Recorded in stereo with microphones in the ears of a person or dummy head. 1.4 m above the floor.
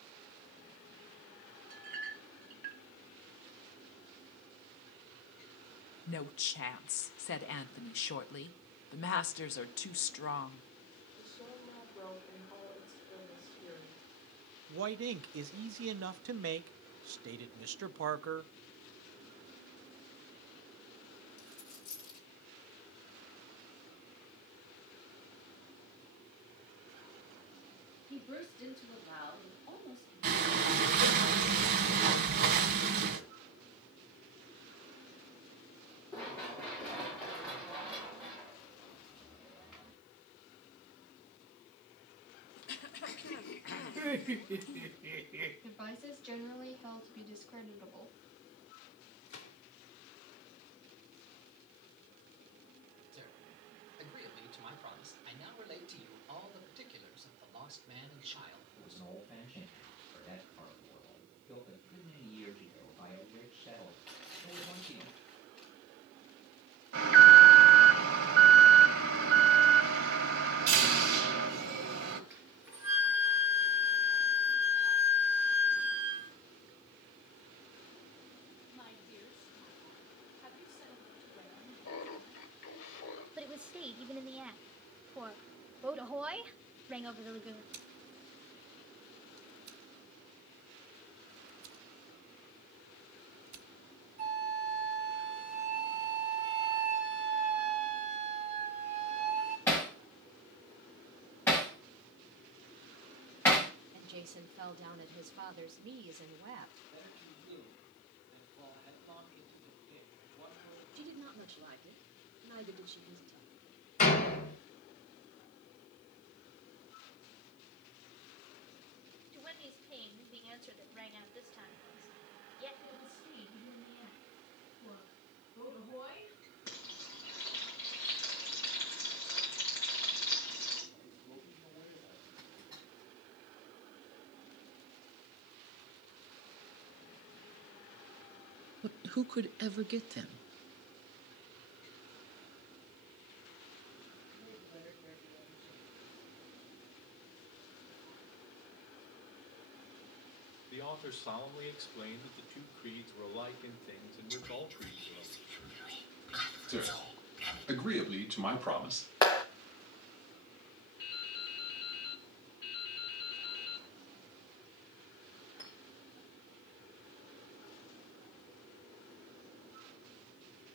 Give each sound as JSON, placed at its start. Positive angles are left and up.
{"t": 1.7, "sound": "a clink", "side_deg": -45, "distance_m": 0.7}
{"t": 6.1, "sound": "a woman speaking", "side_deg": 65, "distance_m": 0.8}
{"t": 11.2, "sound": "a woman speaking", "side_deg": 5, "distance_m": 3.5}
{"t": 14.7, "sound": "a man speaking", "side_deg": -75, "distance_m": 0.6}
{"t": 21.4, "sound": "a dropped coin", "side_deg": 50, "distance_m": 3.0}
{"t": 28.1, "sound": "a woman speaking", "side_deg": 10, "distance_m": 7.5}
{"t": 30.2, "sound": "breathing", "side_deg": -60, "distance_m": 2.0}
{"t": 36.1, "sound": "running footsteps", "side_deg": 10, "distance_m": 7.5}
{"t": 42.6, "sound": "throat clearing", "side_deg": 45, "distance_m": 0.6}
{"t": 44.0, "sound": "laughter", "side_deg": -10, "distance_m": 1.9}
{"t": 45.6, "sound": "a woman speaking", "side_deg": 0, "distance_m": 7.0}
{"t": 49.3, "sound": "a gunshot", "side_deg": 80, "distance_m": 2.5}
{"t": 53.1, "sound": "a man speaking", "side_deg": -35, "distance_m": 4.0}
{"t": 58.8, "sound": "a man speaking", "side_deg": 5, "distance_m": 5.5}
{"t": 64.1, "sound": "tearing paper", "side_deg": 5, "distance_m": 5.5}
{"t": 66.9, "sound": "an alarm", "side_deg": -80, "distance_m": 2.5}
{"t": 72.3, "sound": "a flute", "side_deg": -10, "distance_m": 5.5}
{"t": 78.7, "sound": "a woman speaking", "side_deg": 5, "distance_m": 2.5}
{"t": 81.8, "sound": "laughter", "side_deg": 75, "distance_m": 1.8}
{"t": 83.4, "sound": "a woman speaking", "side_deg": -10, "distance_m": 0.6}
{"t": 87.7, "sound": "scissors", "side_deg": -65, "distance_m": 3.0}
{"t": 94.2, "sound": "a flute", "side_deg": -45, "distance_m": 3.5}
{"t": 99.7, "sound": "hammering", "side_deg": 10, "distance_m": 2.0}
{"t": 103.9, "sound": "a woman speaking", "side_deg": -65, "distance_m": 1.1}
{"t": 106.9, "sound": "a man speaking", "side_deg": -10, "distance_m": 5.5}
{"t": 111.0, "sound": "a woman speaking", "side_deg": -70, "distance_m": 2.0}
{"t": 114.0, "sound": "a door slam", "side_deg": 40, "distance_m": 1.4}
{"t": 119.3, "sound": "a woman speaking", "side_deg": -5, "distance_m": 3.0}
{"t": 122.8, "sound": "a woman speaking", "side_deg": 25, "distance_m": 7.0}
{"t": 126.7, "sound": "frying", "side_deg": 15, "distance_m": 5.0}
{"t": 130.9, "sound": "a man speaking", "side_deg": -15, "distance_m": 7.0}
{"t": 132.2, "sound": "a zipper", "side_deg": -20, "distance_m": 6.0}
{"t": 138.8, "sound": "a man speaking", "side_deg": -55, "distance_m": 0.5}
{"t": 144.3, "sound": "a man speaking", "side_deg": -15, "distance_m": 8.0}
{"t": 150.7, "sound": "a man speaking", "side_deg": 50, "distance_m": 2.5}
{"t": 154.3, "sound": "whispering", "side_deg": 5, "distance_m": 2.5}
{"t": 156.7, "sound": "a man speaking", "side_deg": -10, "distance_m": 5.5}
{"t": 159.2, "sound": "a clap", "side_deg": 20, "distance_m": 0.9}
{"t": 161.0, "sound": "dripping", "side_deg": 60, "distance_m": 2.5}
{"t": 165.6, "sound": "a clink", "side_deg": 30, "distance_m": 4.0}